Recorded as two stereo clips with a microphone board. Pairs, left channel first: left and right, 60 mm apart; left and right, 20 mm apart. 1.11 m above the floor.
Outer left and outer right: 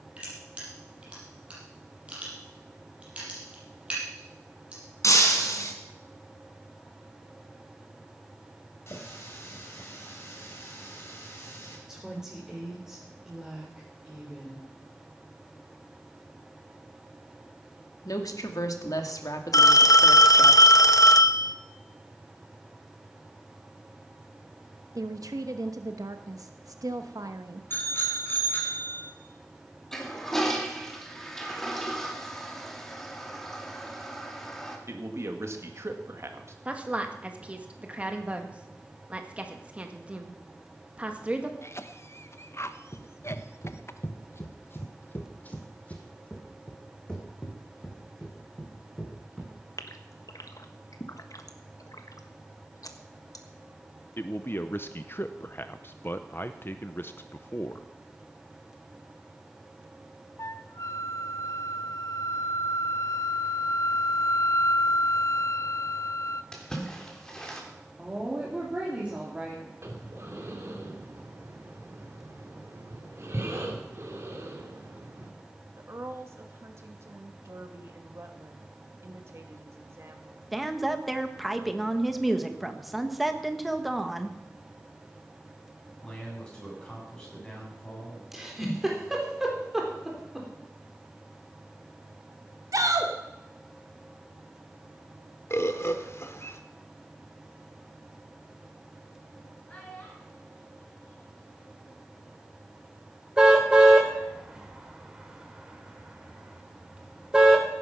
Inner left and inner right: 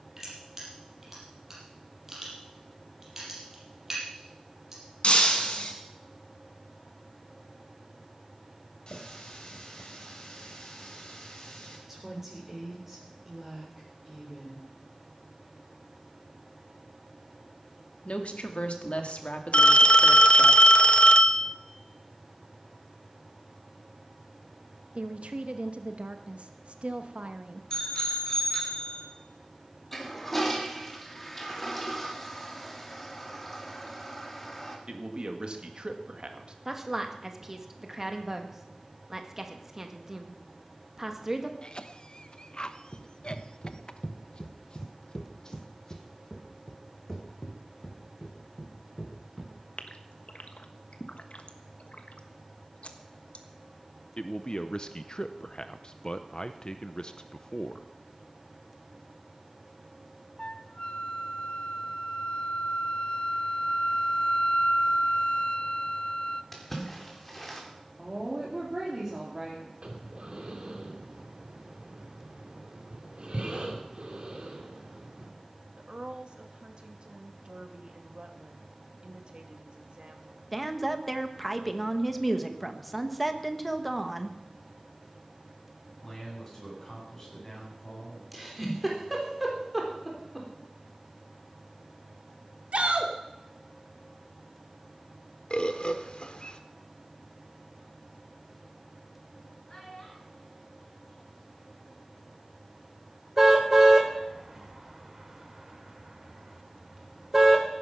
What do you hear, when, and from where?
0.2 s crushing: 20° right (ahead or behind), 6 m
5.0 s breaking glass: 60° left (ahead or behind), 2.5 m
8.9 s a running tap: 45° left (ahead or behind), 4 m
11.9 s a woman speaking: 10° right (ahead or behind), 4 m
18.1 s a woman speaking: 75° left (ahead or behind), 2 m
19.5 s a phone ringing: 70° left (ahead or behind), 0.8 m
24.9 s a woman speaking: 75° right (ahead or behind), 0.9 m
27.7 s a bicycle bell: 35° left (ahead or behind), 7 m
29.9 s a toilet flushing: 5° left (ahead or behind), 2.5 m
34.9 s a man speaking: 50° right (ahead or behind), 1.9 m
36.6 s a woman speaking: 20° right (ahead or behind), 1.9 m
41.6 s a cough: 50° left (ahead or behind), 1.1 m
42.9 s running footsteps: 60° left (ahead or behind), 2 m; by 49.5 s centre (ahead or behind), 5.5 m
49.8 s a gasp: 75° left (ahead or behind), 1.3 m
54.2 s a man speaking: 40° left (ahead or behind), 0.7 m
60.4 s a flute: 60° left (ahead or behind), 0.6 m
66.5 s a splash: 10° left (ahead or behind), 3 m
68.0 s a woman speaking: 20° right (ahead or behind), 2.5 m
69.8 s breathing: 50° right (ahead or behind), 3 m
75.8 s a woman speaking: 50° right (ahead or behind), 2 m
80.5 s a woman speaking: centre (ahead or behind), 1.4 m
86.0 s a man speaking: 15° left (ahead or behind), 8 m
88.3 s a giggle: 5° right (ahead or behind), 3.5 m
92.7 s a shout: 70° right (ahead or behind), 2.5 m
95.5 s a bird: 45° left (ahead or behind), 1.1 m
99.7 s a child speaking: 15° left (ahead or behind), 10 m
103.4 s a car horn: 15° right (ahead or behind), 2.5 m